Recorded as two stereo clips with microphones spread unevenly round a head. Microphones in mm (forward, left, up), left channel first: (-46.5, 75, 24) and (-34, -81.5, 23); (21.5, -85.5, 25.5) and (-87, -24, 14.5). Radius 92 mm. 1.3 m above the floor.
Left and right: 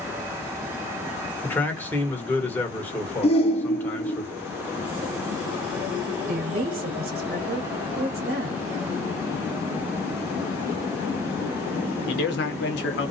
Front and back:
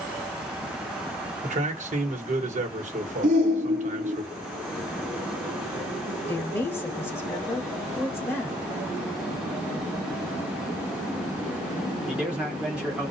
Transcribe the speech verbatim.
The tracks seem as good as ever so far, sometimes for... Evasive, Missus Pepper. What's that? He dares not venture out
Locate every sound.
1.4 s a man speaking: 175° left, 1.2 m
3.2 s a shout: 145° left, 1.0 m
6.2 s a woman speaking: 100° right, 0.8 m
12.1 s a man speaking: 65° left, 0.7 m